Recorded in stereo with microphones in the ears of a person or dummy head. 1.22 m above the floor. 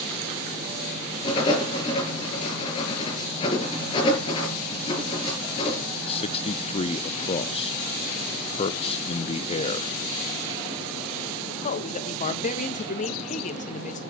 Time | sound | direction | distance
1.2 | writing | 30° left (ahead or behind) | 5 m
6.1 | a man speaking | 25° left (ahead or behind) | 0.5 m
11.5 | a man speaking | 35° left (ahead or behind) | 1.4 m